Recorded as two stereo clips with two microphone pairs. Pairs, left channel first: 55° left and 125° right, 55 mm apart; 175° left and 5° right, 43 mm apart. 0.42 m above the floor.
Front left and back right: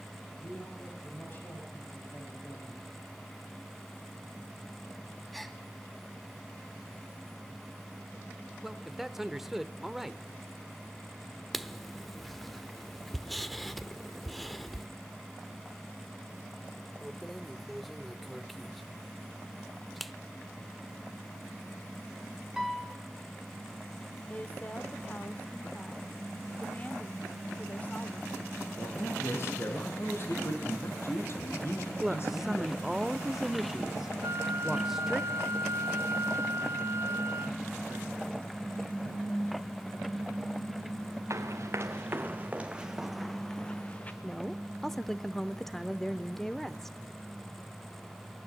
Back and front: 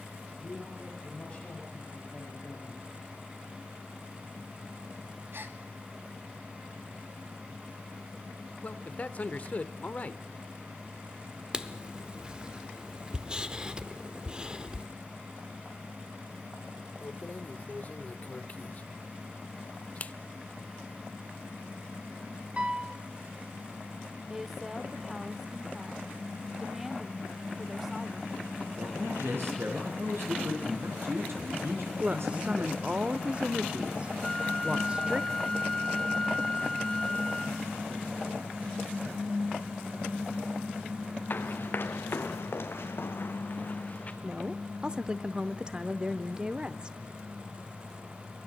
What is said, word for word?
Well, if that's understood, all right. Opening and closing the car keys. They assailed the palace of Prague, demanding for their sovereign. Plus summoned all his initiates, walked strict No, I'll simply come home at the time of their noonday rest.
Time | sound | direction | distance
0.3 | a man speaking | 105° left | 8.5 m
5.3 | a gasp | 35° right | 1.2 m
8.6 | a man speaking | 155° left | 0.9 m
11.5 | writing | 35° right | 0.8 m
17.0 | keys jangling | 150° left | 0.5 m
22.6 | a piano | 50° right | 2.0 m
24.3 | a woman speaking | 65° left | 1.0 m
28.8 | a man speaking | 15° left | 5 m
32.0 | a woman speaking | 50° right | 0.9 m
34.2 | a flute | 105° right | 0.9 m
41.3 | running footsteps | 150° right | 1.6 m
44.2 | a woman speaking | 25° right | 0.8 m